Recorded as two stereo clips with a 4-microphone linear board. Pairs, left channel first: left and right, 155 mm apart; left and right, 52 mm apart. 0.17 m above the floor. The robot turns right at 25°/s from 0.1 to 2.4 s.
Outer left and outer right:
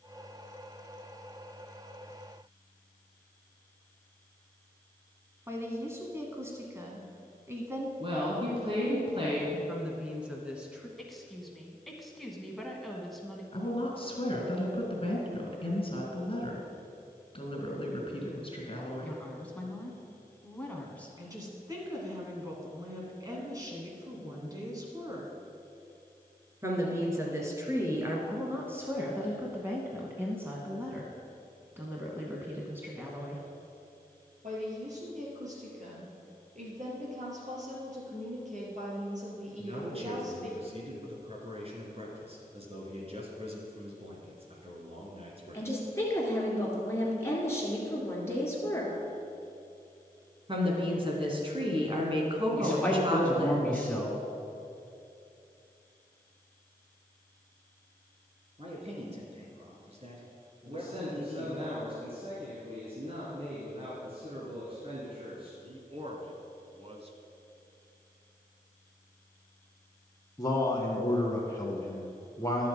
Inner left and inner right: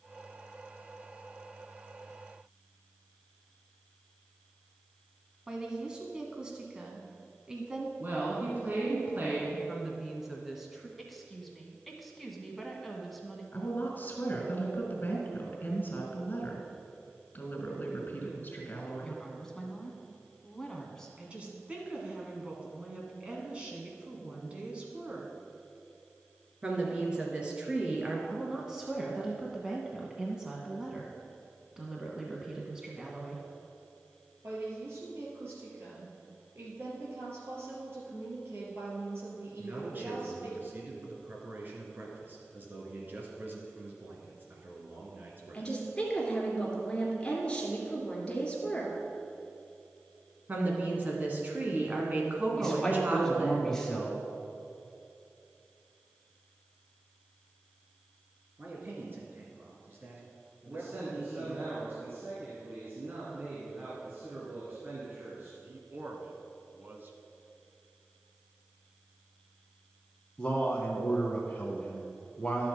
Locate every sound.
5.5 s a woman speaking: 15° right (ahead or behind), 1.0 m
8.0 s a woman speaking: 35° right (ahead or behind), 1.6 m
9.7 s a woman speaking: 10° right (ahead or behind), 1.7 m
11.0 s a woman speaking: centre (ahead or behind), 1.2 m
13.5 s a woman speaking: 35° left (ahead or behind), 2 m
19.0 s a woman speaking: 10° left (ahead or behind), 1.3 m
21.2 s a woman speaking: 25° right (ahead or behind), 1.8 m
26.6 s a woman speaking: 20° right (ahead or behind), 2.0 m
28.3 s a woman speaking: 15° right (ahead or behind), 1.1 m
34.4 s a woman speaking: 50° right (ahead or behind), 3 m
39.6 s a man speaking: 40° right (ahead or behind), 2 m
45.5 s a woman speaking: 15° left (ahead or behind), 2.5 m
50.5 s a woman speaking: 35° right (ahead or behind), 1.9 m
52.6 s a man speaking: 5° left (ahead or behind), 1.4 m
58.6 s a man speaking: 40° right (ahead or behind), 2 m
60.6 s a man speaking: 40° right (ahead or behind), 1.9 m
65.6 s a man speaking: 40° right (ahead or behind), 1.3 m
70.4 s a man speaking: 20° left (ahead or behind), 1.2 m